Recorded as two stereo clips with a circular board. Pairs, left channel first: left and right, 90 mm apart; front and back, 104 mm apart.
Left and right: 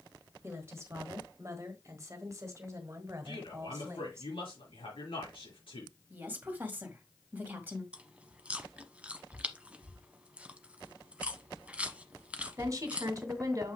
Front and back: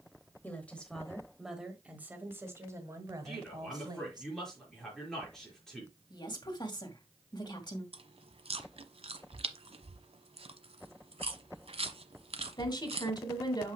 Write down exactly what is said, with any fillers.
He left his father, mother, and seven sisters and one brother, you know, all I'm slaves. afraid you must let me have your night shift, too. Yes, Professor. The captain. Then she turned to the window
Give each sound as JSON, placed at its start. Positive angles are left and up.
{"t": 0.4, "sound": "a woman speaking", "azimuth_deg": -60, "distance_m": 1.7}
{"t": 3.2, "sound": "a man speaking", "azimuth_deg": 85, "distance_m": 4.5}
{"t": 6.1, "sound": "a woman speaking", "azimuth_deg": -25, "distance_m": 2.0}
{"t": 7.9, "sound": "chewing", "azimuth_deg": -165, "distance_m": 0.9}
{"t": 12.6, "sound": "a woman speaking", "azimuth_deg": -40, "distance_m": 2.0}